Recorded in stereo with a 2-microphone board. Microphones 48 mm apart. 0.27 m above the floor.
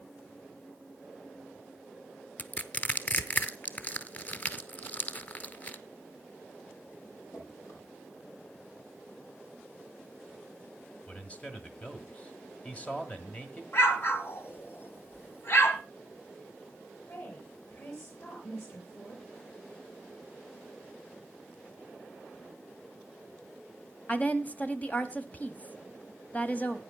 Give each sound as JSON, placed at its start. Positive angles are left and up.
{"t": 2.4, "sound": "crushing", "side_deg": 40, "distance_m": 0.7}
{"t": 7.3, "sound": "dripping", "side_deg": 80, "distance_m": 9.5}
{"t": 11.1, "sound": "a man speaking", "side_deg": 30, "distance_m": 1.6}
{"t": 13.7, "sound": "an explosion", "side_deg": 55, "distance_m": 1.4}
{"t": 17.1, "sound": "a woman speaking", "side_deg": 65, "distance_m": 6.0}
{"t": 24.1, "sound": "a woman speaking", "side_deg": 35, "distance_m": 1.2}